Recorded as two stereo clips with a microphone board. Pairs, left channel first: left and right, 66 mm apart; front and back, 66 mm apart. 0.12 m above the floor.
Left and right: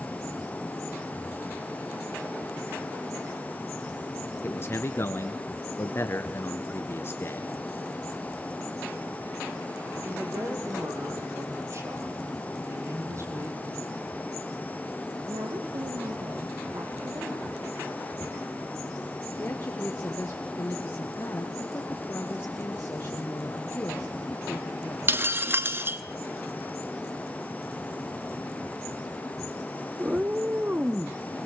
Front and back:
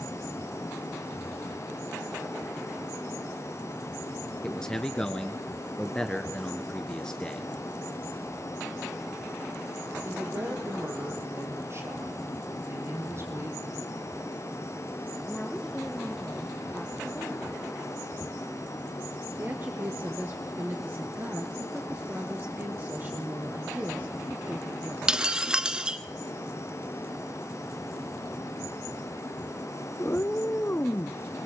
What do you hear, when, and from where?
4.4 s a man speaking: 75° left, 1.5 m
10.0 s a woman speaking: 130° right, 5 m
15.3 s a woman speaking: 75° right, 3.5 m
19.4 s a woman speaking: 135° left, 2.5 m
25.1 s breaking glass: 110° right, 1.0 m
30.0 s a cat meowing: 35° right, 0.6 m